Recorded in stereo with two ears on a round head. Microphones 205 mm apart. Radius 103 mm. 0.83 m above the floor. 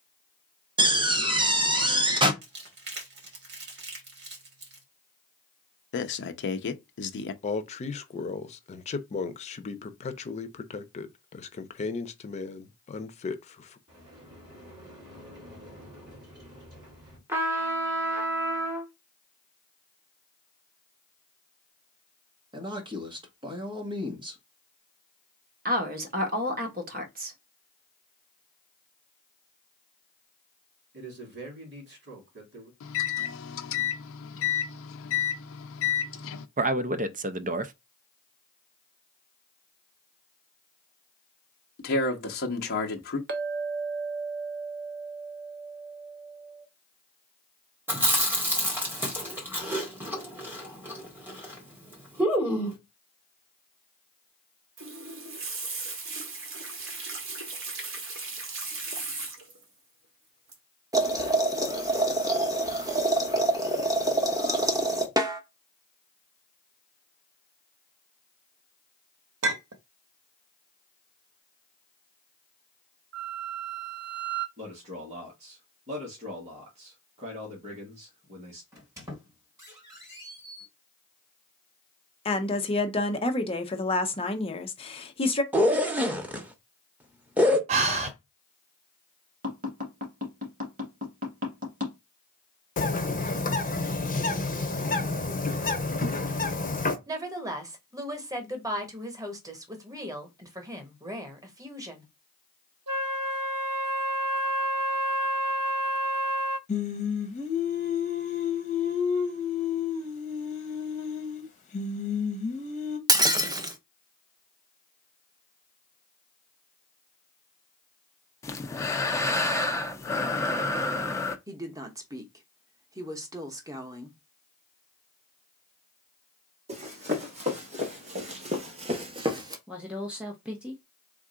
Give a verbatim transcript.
This, I take it, is the... All tree squirrels and chipmunks should be perpetually protected as companions to man, unfit for... An oculist, by all means. Ours are all apple tarts. It is a very neat stroke that there... For I would wit it, said the dwarf. The terror of the sudden charge had proved... Hmm. Let us draw lots. Let us draw lots, cried all the brigands when they... And as he had done every day for the last nine years, he stripped... Nevertheless, Lewis said goodbye to his hostess with real, and for him, rare effusion. He did not speak. He was still scowling. Was it all self-pity?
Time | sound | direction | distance
0.8 | a door slam | 20° right (ahead or behind) | 0.8 m
2.4 | crumpling | 50° right (ahead or behind) | 2 m
5.9 | a man speaking | 50° left (ahead or behind) | 0.7 m
7.4 | a man speaking | 30° left (ahead or behind) | 0.6 m
13.9 | a sliding door | 20° right (ahead or behind) | 2.5 m
17.3 | a trumpet | 10° right (ahead or behind) | 1.0 m
22.5 | a man speaking | 20° right (ahead or behind) | 1.5 m
25.6 | a woman speaking | 40° right (ahead or behind) | 1.3 m
30.9 | a man speaking | 50° right (ahead or behind) | 2.5 m
32.8 | a microwave | 60° left (ahead or behind) | 0.6 m
36.6 | a man speaking | 35° right (ahead or behind) | 0.5 m
41.8 | a man speaking | 45° left (ahead or behind) | 1.0 m
43.3 | a clink | 45° right (ahead or behind) | 0.8 m
47.9 | chewing | 10° right (ahead or behind) | 2.0 m
54.8 | a running tap | 60° right (ahead or behind) | 1.3 m
60.9 | boiling | 15° right (ahead or behind) | 0.9 m
65.2 | a snare drum | 15° right (ahead or behind) | 0.6 m
69.4 | a clink | 65° right (ahead or behind) | 0.8 m
73.1 | a flute | 45° right (ahead or behind) | 0.6 m
74.6 | a man speaking | 30° right (ahead or behind) | 1.5 m
78.7 | a squeak | 15° right (ahead or behind) | 2.5 m
82.2 | a woman speaking | 25° left (ahead or behind) | 0.7 m
85.5 | a zipper | 5° right (ahead or behind) | 0.7 m
87.7 | breathing | 30° right (ahead or behind) | 0.8 m
89.4 | tapping | 40° right (ahead or behind) | 1.5 m
92.8 | a bird | 35° left (ahead or behind) | 0.7 m
97.1 | a woman speaking | 15° right (ahead or behind) | 1.1 m
102.9 | a flute | 75° right (ahead or behind) | 1.0 m
106.7 | singing | 30° left (ahead or behind) | 0.9 m
113.1 | breaking glass | 15° right (ahead or behind) | 0.6 m
118.4 | breathing | 15° left (ahead or behind) | 0.5 m
121.5 | a woman speaking | 15° right (ahead or behind) | 1.0 m
126.7 | running footsteps | 30° right (ahead or behind) | 2.5 m
129.7 | a woman speaking | 5° right (ahead or behind) | 0.8 m